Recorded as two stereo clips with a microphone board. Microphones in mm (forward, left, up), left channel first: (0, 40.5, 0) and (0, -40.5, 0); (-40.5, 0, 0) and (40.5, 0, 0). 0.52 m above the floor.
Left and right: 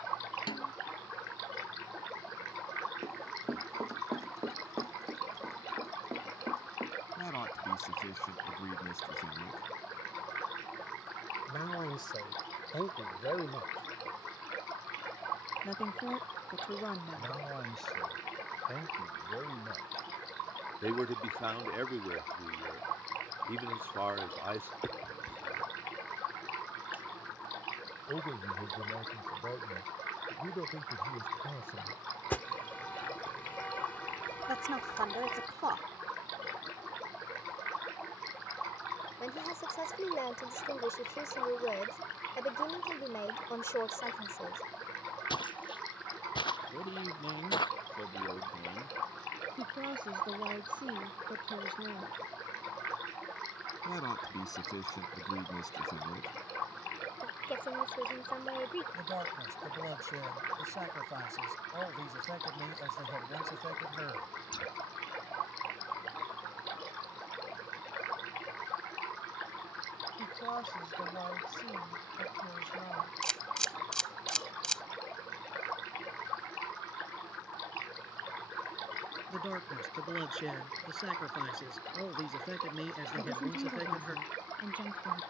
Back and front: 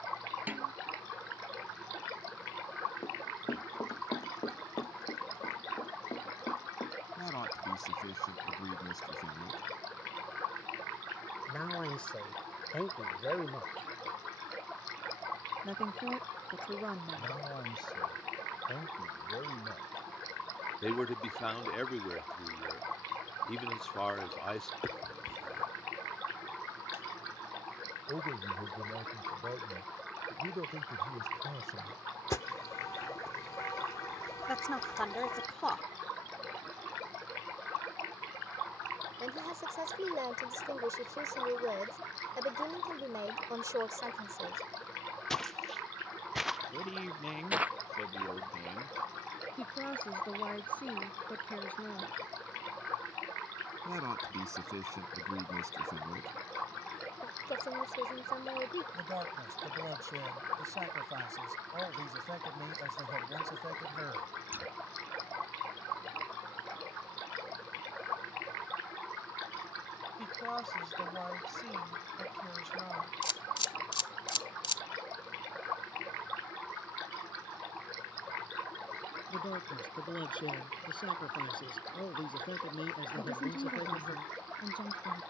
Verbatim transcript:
That ought to be sufficient, agreed Mister Sandwich. Now I'm safe. Thank you very much. Nothing for it but to run now. Now I'm safe. Thank you very much. They were to be found everywhere through Europe, even as far as Iceland. Ogilvy has been asking for Barton, but we don't think that he is passing. That's not thunder, it's a clock. When he has successfully learned to distinguish a few single words, a beginning can be made on short sentences. Good evening, said the old dame. He crosses the wide sea, but cares not. That ought to be sufficient, agreed Mister Sandwich. Guessing this was in some way a Greek. The darkness, the bloodshed, the sacrifices, all these affected me as they had once affected her. He crosses the wide sea, but cares not. The darkness, the bloodshed, the sacrifices, all these affected me as they had once affected her. And jumped back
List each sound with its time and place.
0.5 s a snare drum: 70° left
3.0 s running footsteps: 140° right; by 6.9 s 145° right
7.2 s a man speaking: 145° left
11.5 s a man speaking: 105° left
15.6 s a woman speaking: 50° left
17.1 s a man speaking: 175° left
20.8 s a man speaking: 100° right
24.8 s a finger snap: 35° right
28.1 s a man speaking: 35° left
32.3 s an alarm: 150° left
34.5 s a woman speaking: 100° right
39.2 s a woman speaking: 40° left
45.3 s footsteps: 95° left; by 47.7 s 70° left
46.7 s a man speaking: 95° left
49.6 s a woman speaking: 105° right
53.9 s a man speaking: 50° left
57.2 s a woman speaking: 155° left
58.9 s a man speaking: 45° right
64.5 s scissors: 65° left
70.2 s a woman speaking: 95° left
73.2 s a camera shutter: 170° left
79.3 s a man speaking: 175° right
83.2 s a woman speaking: 160° right